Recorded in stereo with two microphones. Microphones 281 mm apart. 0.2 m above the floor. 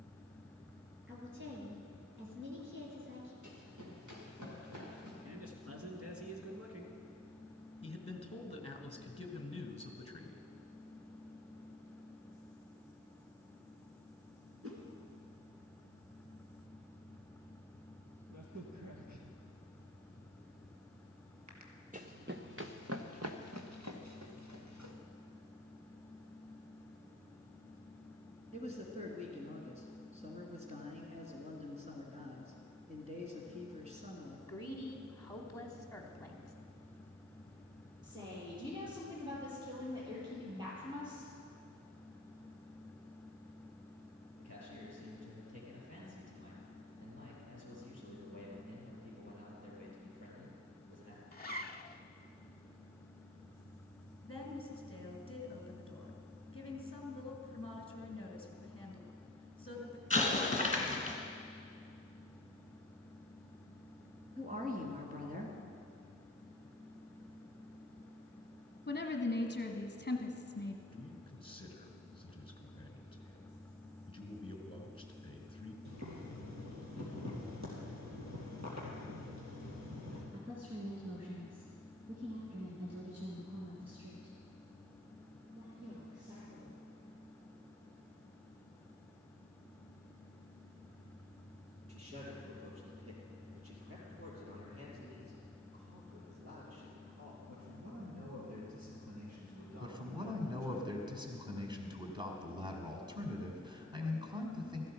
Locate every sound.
1.1 s a woman speaking: 45° right (ahead or behind), 4 m
3.4 s running footsteps: 85° right, 4.5 m
5.2 s a man speaking: 55° right (ahead or behind), 2.5 m
7.8 s a man speaking: 20° left (ahead or behind), 1.7 m
14.6 s a whoosh: 50° right (ahead or behind), 2.5 m
18.3 s a crack: 75° right (ahead or behind), 1.9 m
21.9 s running footsteps: 25° right (ahead or behind), 1.0 m; by 24.9 s 75° right (ahead or behind), 2.5 m
28.5 s a man speaking: 20° right (ahead or behind), 2.0 m
34.5 s a woman speaking: 10° left (ahead or behind), 1.1 m
38.0 s a woman speaking: 15° right (ahead or behind), 5 m
44.4 s a man speaking: 65° right (ahead or behind), 4.5 m
51.3 s a zipper: 30° left (ahead or behind), 0.7 m
54.2 s a woman speaking: 20° left (ahead or behind), 2 m
60.1 s an explosion: 25° left (ahead or behind), 2 m
64.4 s a woman speaking: 30° right (ahead or behind), 2.5 m
68.9 s a woman speaking: 35° left (ahead or behind), 1.2 m
70.9 s a man speaking: 20° left (ahead or behind), 2 m
75.8 s boiling: 70° right (ahead or behind), 4 m
80.3 s a woman speaking: 60° right (ahead or behind), 2.5 m
85.5 s a woman speaking: 15° right (ahead or behind), 3.5 m
91.9 s a man speaking: 50° right (ahead or behind), 5 m
97.5 s a man speaking: 70° right (ahead or behind), 4.5 m
99.8 s a man speaking: 15° right (ahead or behind), 1.7 m